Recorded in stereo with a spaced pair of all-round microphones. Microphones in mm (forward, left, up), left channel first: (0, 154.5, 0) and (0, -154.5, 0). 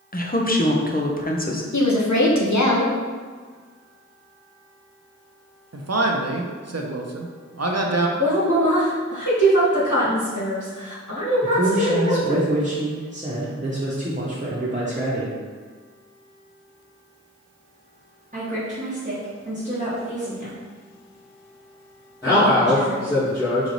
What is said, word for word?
I hope she won't kill the princess. He was afraid to yell. And finally, said Wilson, I got down. Well, Mama, I give up the cotton spurs. I'm not saying that. The with which she said this was too much for everybody's gravity. I gripped my stick and stood up facing him. Now, Al, said the judge,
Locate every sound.
0.1 s a woman speaking: 30° left (ahead or behind), 0.6 m
1.7 s a woman speaking: 70° left (ahead or behind), 0.8 m
5.7 s a man speaking: 55° right (ahead or behind), 0.6 m
8.2 s a woman speaking: 80° left, 1.8 m
11.4 s a man speaking: 25° right (ahead or behind), 0.7 m
18.3 s a woman speaking: 25° right (ahead or behind), 1.1 m
22.2 s a man speaking: 10° left (ahead or behind), 1.7 m